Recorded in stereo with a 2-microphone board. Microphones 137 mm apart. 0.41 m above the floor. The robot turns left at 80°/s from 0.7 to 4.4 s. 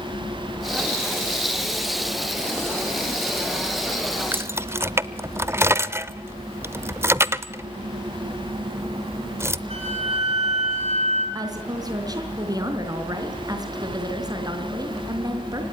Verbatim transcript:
I suppose your check will be honored, all right? Asked the visitor sardonically, and then Bert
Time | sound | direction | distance
4.3 | keys jangling | 10° right (ahead or behind) | 0.6 m
9.7 | a flute | 45° right (ahead or behind) | 4 m
11.3 | a woman speaking | 30° right (ahead or behind) | 4 m